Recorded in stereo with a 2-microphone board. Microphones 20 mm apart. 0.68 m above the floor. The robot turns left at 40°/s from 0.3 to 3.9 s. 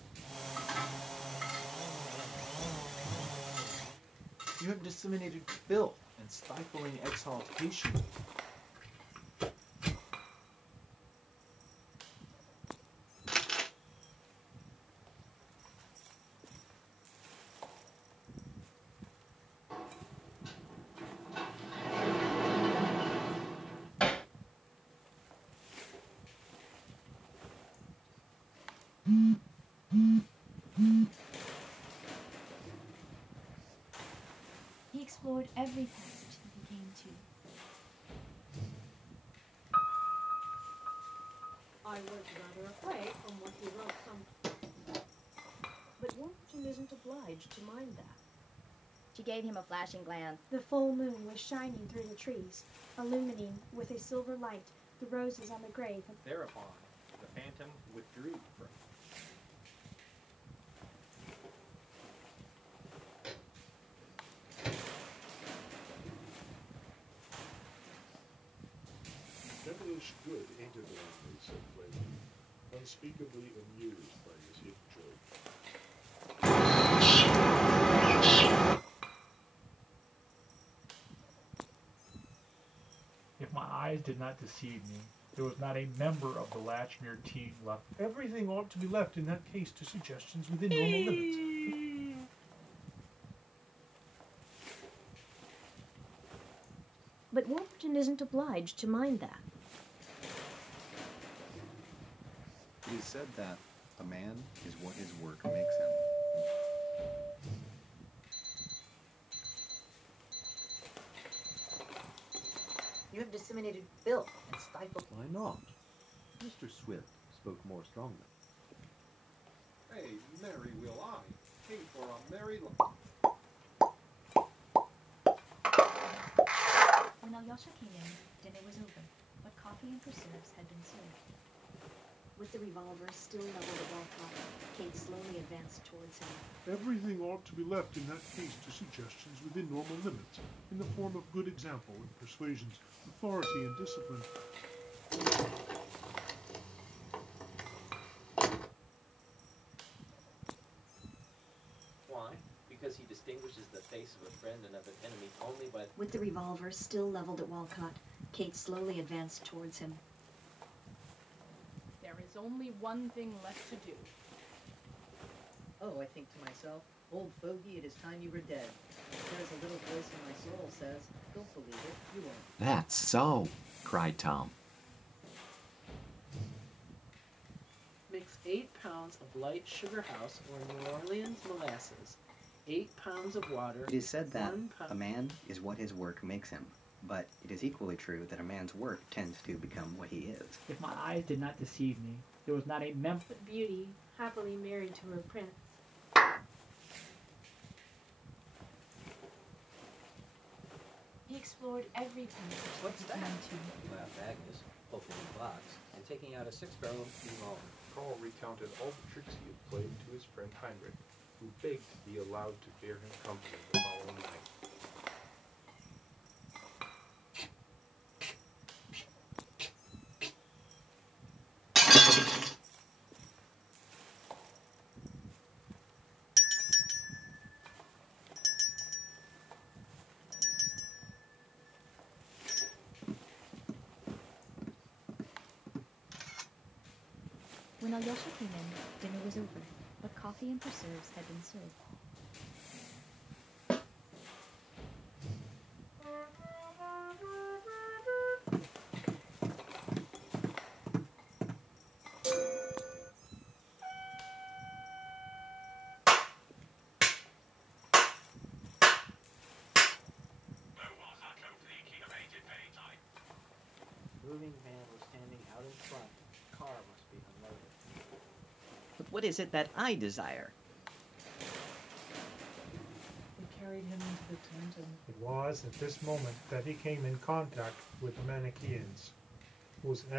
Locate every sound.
0.6 s dishes clattering: 5° left (ahead or behind), 3 m; by 5.6 s 50° right (ahead or behind), 3 m
4.6 s a man speaking: 15° right (ahead or behind), 1.3 m
7.0 s tearing paper: 50° right (ahead or behind), 3 m
13.3 s crumpling: 30° left (ahead or behind), 1.1 m
19.7 s a sliding door: 10° right (ahead or behind), 1.3 m
24.0 s hammering: 55° left (ahead or behind), 1.3 m
29.1 s a phone buzzing: 20° left (ahead or behind), 0.8 m
34.9 s a woman speaking: 10° left (ahead or behind), 1.2 m
39.7 s a piano: 10° left (ahead or behind), 1.9 m
41.8 s a woman speaking: 15° right (ahead or behind), 1.4 m
44.4 s a squeak: centre (ahead or behind), 0.8 m
46.0 s a woman speaking: 5° right (ahead or behind), 3 m
49.1 s a woman speaking: 10° left (ahead or behind), 0.6 m
50.5 s a woman speaking: 45° left (ahead or behind), 1.0 m
56.2 s a man speaking: 30° right (ahead or behind), 1.3 m
63.2 s a microwave: 45° right (ahead or behind), 1.7 m
69.6 s a man speaking: 10° left (ahead or behind), 1.9 m
76.4 s a bird: 30° left (ahead or behind), 0.9 m
83.4 s a man speaking: 55° right (ahead or behind), 2.5 m
88.0 s a man speaking: 55° right (ahead or behind), 2.5 m
90.7 s singing: 25° left (ahead or behind), 0.8 m
97.3 s a woman speaking: 35° right (ahead or behind), 0.7 m
102.9 s a man speaking: 20° left (ahead or behind), 0.7 m
105.4 s a guitar: 80° left, 1.3 m
108.3 s an alarm clock: 40° right (ahead or behind), 2.5 m
113.1 s a man speaking: 10° right (ahead or behind), 3 m
115.1 s a man speaking: 15° right (ahead or behind), 0.7 m
119.9 s a man speaking: 40° right (ahead or behind), 1.5 m
122.8 s a pop: 35° right (ahead or behind), 0.8 m
125.6 s a zipper: 65° right (ahead or behind), 1.8 m
127.2 s a woman speaking: 20° right (ahead or behind), 1.4 m
132.4 s a woman speaking: 5° left (ahead or behind), 1.9 m
136.7 s a man speaking: 15° right (ahead or behind), 0.7 m
143.4 s a chime: 55° right (ahead or behind), 1.3 m
145.1 s a door slam: 70° left (ahead or behind), 1.1 m
152.1 s a man speaking: 15° right (ahead or behind), 2.5 m
156.0 s a woman speaking: 5° right (ahead or behind), 2 m
162.0 s a woman speaking: 30° right (ahead or behind), 1.0 m
165.8 s a man speaking: centre (ahead or behind), 2.5 m
172.6 s a man speaking: 35° left (ahead or behind), 0.5 m
178.1 s a woman speaking: 10° right (ahead or behind), 1.9 m
183.9 s a man speaking: 25° left (ahead or behind), 1.0 m
190.7 s a man speaking: 55° right (ahead or behind), 0.8 m
193.3 s a woman speaking: 60° right (ahead or behind), 1.7 m
196.2 s a clap: 20° right (ahead or behind), 1.9 m
201.3 s a woman speaking: 50° right (ahead or behind), 3 m
202.8 s a man speaking: 30° right (ahead or behind), 1.9 m
207.9 s a man speaking: 55° right (ahead or behind), 2 m
213.7 s a guitar: 45° right (ahead or behind), 1.6 m
217.3 s tape being pulled: 45° right (ahead or behind), 2 m
221.8 s breaking glass: 5° right (ahead or behind), 1.6 m
226.4 s a doorbell: 10° right (ahead or behind), 1.6 m
233.0 s tapping: 20° left (ahead or behind), 1.2 m
236.1 s a camera shutter: 5° left (ahead or behind), 2.5 m
237.8 s a woman speaking: 30° right (ahead or behind), 0.6 m
243.7 s a snare drum: 70° left (ahead or behind), 0.9 m
246.0 s a flute: 40° right (ahead or behind), 0.5 m
248.5 s tapping: 20° right (ahead or behind), 1.7 m
252.2 s a chime: 40° right (ahead or behind), 0.7 m
253.8 s a trumpet: 25° right (ahead or behind), 2.5 m
256.1 s a clap: 20° right (ahead or behind), 2.5 m
260.8 s whispering: 40° right (ahead or behind), 3 m
264.1 s a man speaking: 50° right (ahead or behind), 2 m
269.0 s a man speaking: 20° right (ahead or behind), 0.5 m
273.4 s a woman speaking: 5° right (ahead or behind), 3 m
275.1 s a man speaking: 30° right (ahead or behind), 2.0 m